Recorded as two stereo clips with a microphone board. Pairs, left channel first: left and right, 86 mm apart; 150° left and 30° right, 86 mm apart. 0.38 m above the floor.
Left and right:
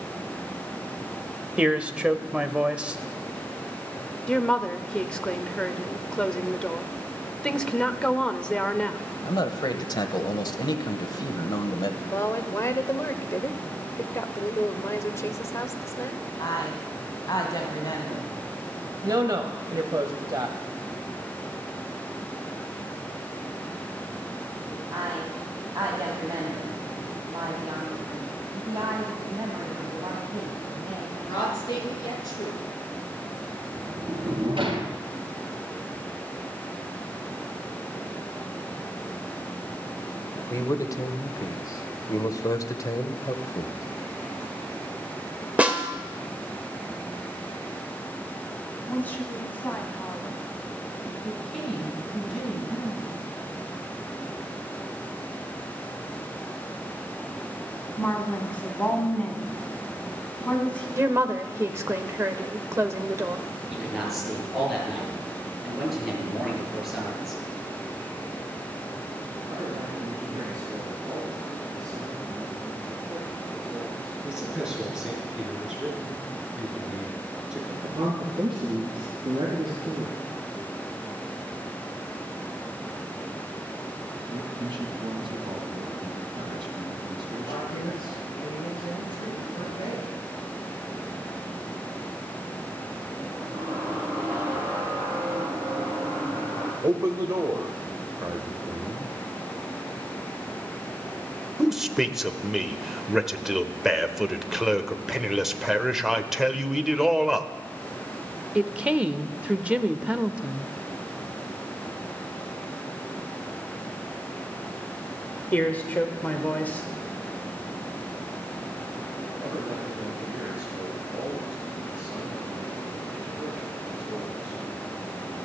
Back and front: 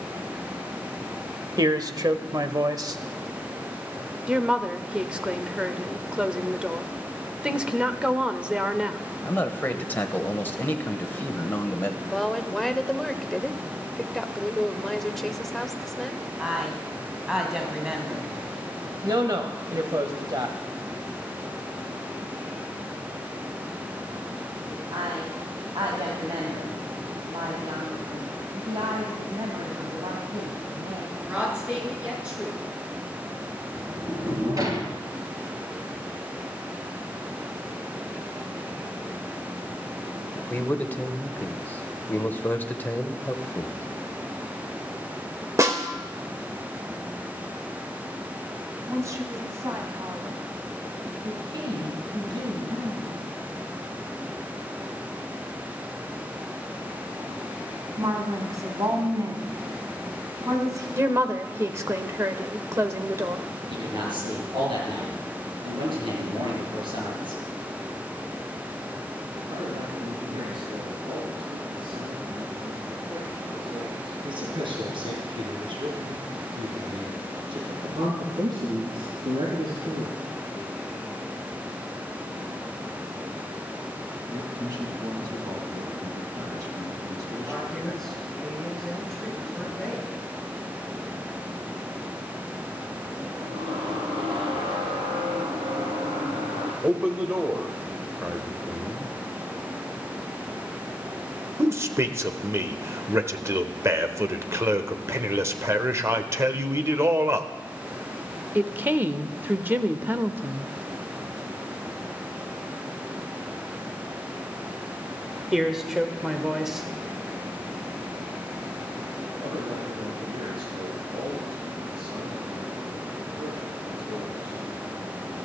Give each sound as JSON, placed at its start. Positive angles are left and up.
{"t": 1.6, "sound": "a man speaking", "azimuth_deg": -20, "distance_m": 1.1}
{"t": 4.3, "sound": "a woman speaking", "azimuth_deg": 30, "distance_m": 1.0}
{"t": 9.2, "sound": "a man speaking", "azimuth_deg": 90, "distance_m": 1.3}
{"t": 12.0, "sound": "a woman speaking", "azimuth_deg": 65, "distance_m": 1.2}
{"t": 16.4, "sound": "a woman speaking", "azimuth_deg": 55, "distance_m": 3.0}
{"t": 19.0, "sound": "a woman speaking", "azimuth_deg": -55, "distance_m": 1.5}
{"t": 24.9, "sound": "a woman speaking", "azimuth_deg": -45, "distance_m": 3.5}
{"t": 31.1, "sound": "a woman speaking", "azimuth_deg": 45, "distance_m": 5.5}
{"t": 33.7, "sound": "a sliding door", "azimuth_deg": -75, "distance_m": 3.0}
{"t": 40.4, "sound": "a man speaking", "azimuth_deg": 95, "distance_m": 1.2}
{"t": 45.6, "sound": "a snare drum", "azimuth_deg": -30, "distance_m": 1.7}
{"t": 48.9, "sound": "a woman speaking", "azimuth_deg": 20, "distance_m": 3.0}
{"t": 51.2, "sound": "a woman speaking", "azimuth_deg": 5, "distance_m": 4.5}
{"t": 58.0, "sound": "a woman speaking", "azimuth_deg": 15, "distance_m": 3.5}
{"t": 61.0, "sound": "a woman speaking", "azimuth_deg": -55, "distance_m": 1.1}
{"t": 63.7, "sound": "a man speaking", "azimuth_deg": -5, "distance_m": 8.0}
{"t": 69.5, "sound": "a man speaking", "azimuth_deg": -45, "distance_m": 5.5}
{"t": 74.2, "sound": "a man speaking", "azimuth_deg": -10, "distance_m": 5.0}
{"t": 77.8, "sound": "a man speaking", "azimuth_deg": -60, "distance_m": 4.5}
{"t": 84.3, "sound": "a man speaking", "azimuth_deg": -70, "distance_m": 3.0}
{"t": 87.4, "sound": "a man speaking", "azimuth_deg": 65, "distance_m": 7.5}
{"t": 93.4, "sound": "a squeak", "azimuth_deg": -25, "distance_m": 4.0}
{"t": 96.8, "sound": "a man speaking", "azimuth_deg": -90, "distance_m": 1.6}
{"t": 101.6, "sound": "a man speaking", "azimuth_deg": -5, "distance_m": 1.0}
{"t": 108.5, "sound": "a woman speaking", "azimuth_deg": -40, "distance_m": 0.8}
{"t": 115.5, "sound": "a man speaking", "azimuth_deg": 50, "distance_m": 1.4}
{"t": 119.4, "sound": "a man speaking", "azimuth_deg": -15, "distance_m": 9.0}